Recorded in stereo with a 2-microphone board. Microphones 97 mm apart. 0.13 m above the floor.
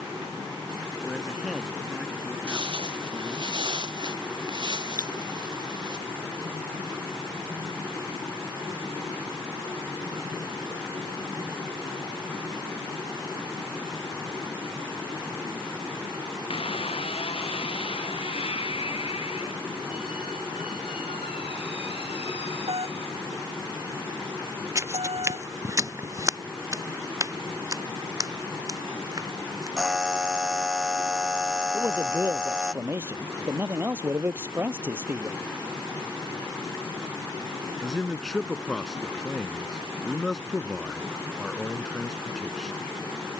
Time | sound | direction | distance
1.0 | a man speaking | 5° left (ahead or behind) | ?
2.5 | footsteps | 55° right (ahead or behind) | ?
5.0 | cutlery clinking | 30° left (ahead or behind) | ?
16.5 | a squeak | 75° left (ahead or behind) | ?
22.7 | a doorbell | 75° right (ahead or behind) | ?
24.8 | footsteps | 30° right (ahead or behind) | ?
29.8 | a buzzer | 10° right (ahead or behind) | ?
31.7 | a man speaking | 25° right (ahead or behind) | ?
37.8 | a man speaking | 5° left (ahead or behind) | ?